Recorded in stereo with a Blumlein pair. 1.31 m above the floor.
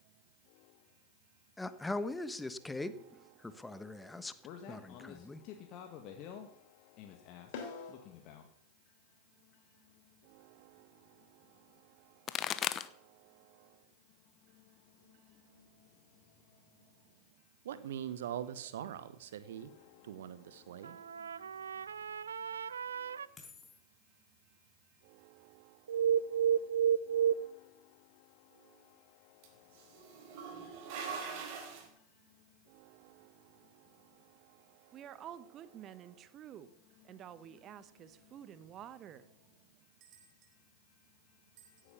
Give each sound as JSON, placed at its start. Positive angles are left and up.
{"t": 1.6, "sound": "a man speaking", "azimuth_deg": 5, "distance_m": 1.2}
{"t": 4.4, "sound": "a man speaking", "azimuth_deg": 40, "distance_m": 1.9}
{"t": 7.5, "sound": "a snare drum", "azimuth_deg": 50, "distance_m": 4.0}
{"t": 12.3, "sound": "a pop", "azimuth_deg": 30, "distance_m": 0.9}
{"t": 17.6, "sound": "a man speaking", "azimuth_deg": -60, "distance_m": 0.9}
{"t": 20.8, "sound": "a trumpet", "azimuth_deg": -70, "distance_m": 0.5}
{"t": 23.4, "sound": "a dropped coin", "azimuth_deg": 20, "distance_m": 4.0}
{"t": 25.9, "sound": "an alarm", "azimuth_deg": -65, "distance_m": 0.6}
{"t": 29.4, "sound": "a toilet flushing", "azimuth_deg": -45, "distance_m": 4.5}
{"t": 34.9, "sound": "a woman speaking", "azimuth_deg": -30, "distance_m": 1.1}
{"t": 40.0, "sound": "a bell", "azimuth_deg": -40, "distance_m": 9.0}